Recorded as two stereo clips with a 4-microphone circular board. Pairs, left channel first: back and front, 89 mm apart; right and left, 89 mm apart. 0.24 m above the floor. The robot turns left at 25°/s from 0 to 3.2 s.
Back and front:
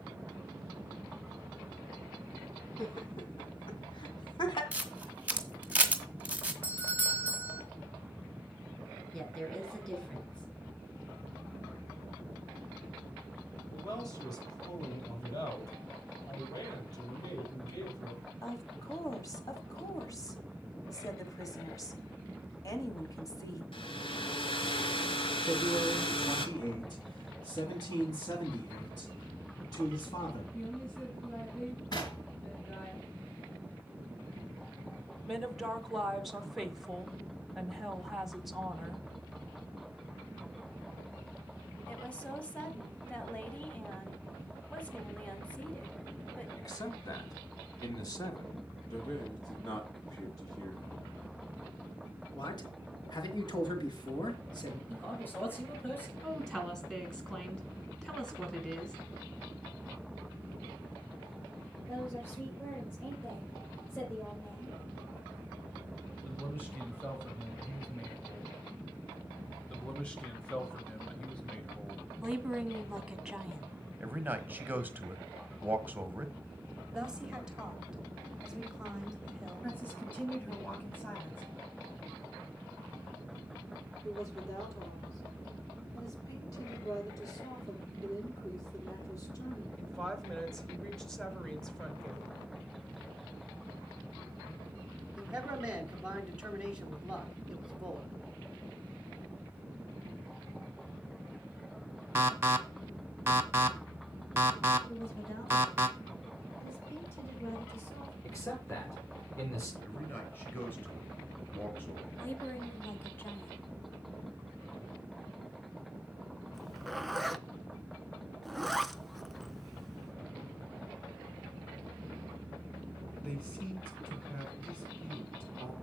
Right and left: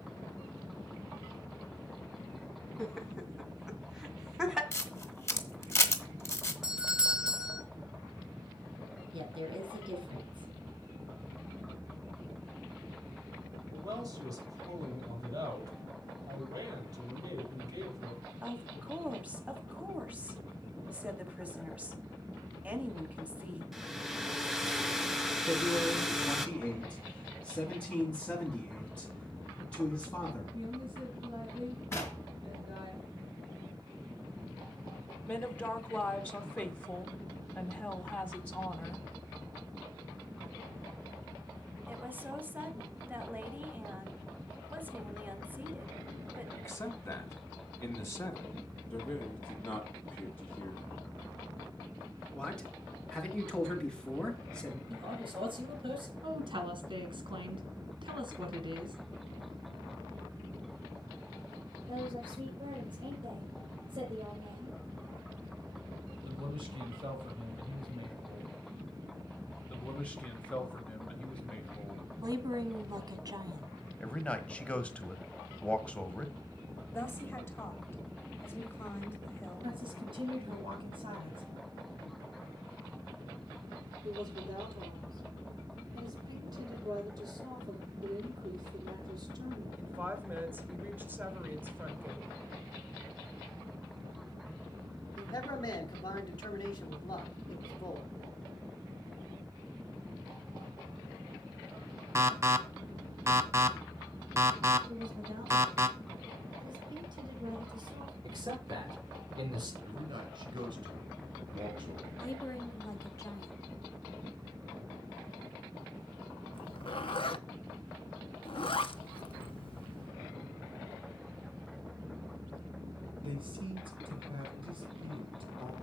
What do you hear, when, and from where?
2.8 s laughter: 175° right, 2 m; by 4.6 s 175° left, 2 m
4.7 s a camera shutter: 60° right, 1.4 m
6.6 s a doorbell: 160° left, 1.5 m
9.1 s a woman speaking: 100° left, 4 m
13.7 s a man speaking: 135° left, 6 m
18.4 s a woman speaking: 160° left, 1.9 m
23.7 s a hair dryer: straight behind, 1.2 m
25.5 s a man speaking: 160° right, 2.5 m
30.5 s a woman speaking: 105° left, 4 m
31.9 s knocking: 150° right, 3.5 m
35.3 s a woman speaking: 85° right, 1.1 m
41.9 s a woman speaking: 130° left, 1.4 m
46.6 s a man speaking: 145° right, 2 m
48.9 s a man speaking: 150° right, 1.7 m
52.3 s a man speaking: 170° right, 2.5 m
54.9 s a man speaking: 110° left, 5 m
56.2 s a woman speaking: 95° left, 2.5 m
61.9 s a woman speaking: 120° left, 4.5 m
66.2 s a man speaking: 115° left, 5 m
69.7 s a man speaking: 130° right, 1.2 m
72.2 s a woman speaking: 85° left, 1.5 m
74.0 s a man speaking: 35° right, 1.1 m
76.9 s a woman speaking: 70° right, 1.7 m
79.6 s a woman speaking: 110° left, 5 m
84.0 s a woman speaking: 130° left, 6.5 m
89.8 s a woman speaking: 110° left, 1.5 m
95.2 s a man speaking: 80° right, 1.3 m
102.2 s an alarm: 50° left, 1.0 m
104.9 s a woman speaking: 120° left, 4 m
108.2 s a man speaking: 130° left, 5 m
109.8 s a man speaking: 115° left, 4 m
112.2 s a woman speaking: 125° right, 1.6 m
116.5 s a zipper: 90° right, 0.5 m
123.2 s a man speaking: 105° left, 5.5 m